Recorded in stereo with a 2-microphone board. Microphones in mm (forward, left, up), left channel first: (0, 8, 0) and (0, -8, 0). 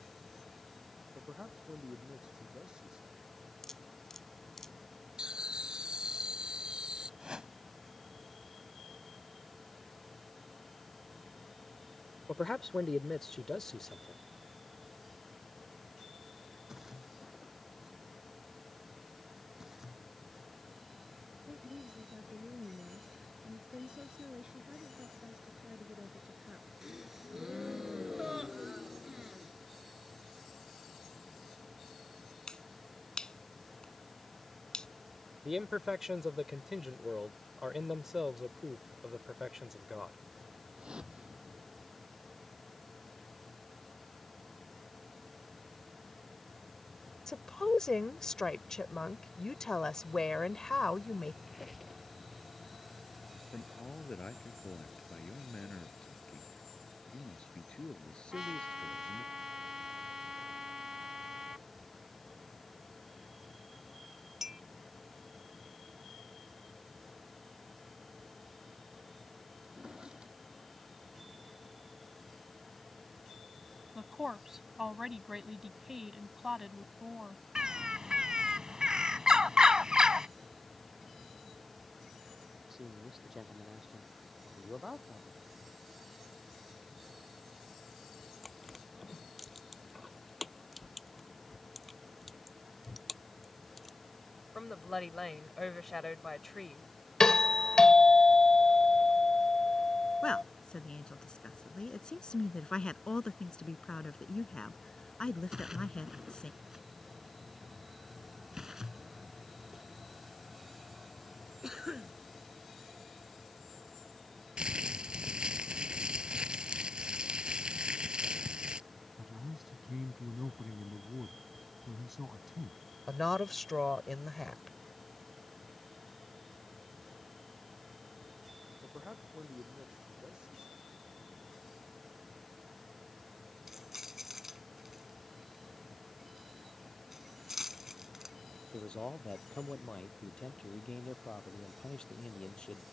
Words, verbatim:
But perhaps when he admits he does see something. But perhaps Wendy admits she does see something. It leaves without the room, you know. And it's been so silly, she hadn't thought best to try to get over to Cal. The imperfections of the contingent world are in themselves a proof of the perfections of God. Supposing, Striped Chipmunk, you tell us where and how you make... From all that I can collect by your manner of talking, you must be two of the silliest girls in the... The corpse, already greatly decayed and clotted with gore. Seeing which the gentleman asked him, "What are you about, Robin?" From the bloody lane, overshadowed by a tree. Well, said the angel disgustedly, it seems to me that if I had all the things to be proud of that you have, I'd lift up my head and sing. At last he came to an opening in the wood where he saw a tent. A knot of straw in the hat. But perhaps Wendy admits she does see something. They resolved that, come what might, the attempt to regain their property and punish the Indians should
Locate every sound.
1.1 s a man speaking: 55° right (ahead or behind)
3.6 s dripping: 25° left (ahead or behind)
5.2 s laughter: 65° right (ahead or behind)
7.2 s a whoosh: 65° right (ahead or behind)
12.3 s a man speaking: 25° left (ahead or behind)
16.7 s a splash: 25° right (ahead or behind)
21.5 s a woman speaking: 70° right (ahead or behind)
26.8 s a gasp: 25° right (ahead or behind)
32.5 s a finger snap: 55° left (ahead or behind)
35.5 s a man speaking: 25° right (ahead or behind)
40.7 s a whoosh: 75° right (ahead or behind)
47.3 s a woman speaking: 35° left (ahead or behind)
51.5 s a squeak: centre (ahead or behind)
53.5 s a man speaking: 70° left (ahead or behind)
58.3 s a trumpet: 35° right (ahead or behind)
64.4 s a clink: 20° right (ahead or behind)
69.6 s a drawer: 65° right (ahead or behind)
74.0 s a woman speaking: 25° right (ahead or behind)
77.5 s a bird: 55° right (ahead or behind)
82.7 s a man speaking: 20° right (ahead or behind)
88.4 s crushing: 5° left (ahead or behind)
94.5 s a woman speaking: 10° left (ahead or behind)
97.2 s a doorbell: 45° left (ahead or behind)
100.2 s a woman speaking: 60° left (ahead or behind)
105.5 s a splash: 35° right (ahead or behind)
111.6 s a cough: 30° right (ahead or behind)
114.6 s crumpling: 85° right
119.2 s a man speaking: 15° right (ahead or behind)
123.1 s a woman speaking: 10° left (ahead or behind)
128.8 s a man speaking: 60° right (ahead or behind)
133.7 s keys jangling: 20° right (ahead or behind)
138.7 s a man speaking: 60° left (ahead or behind)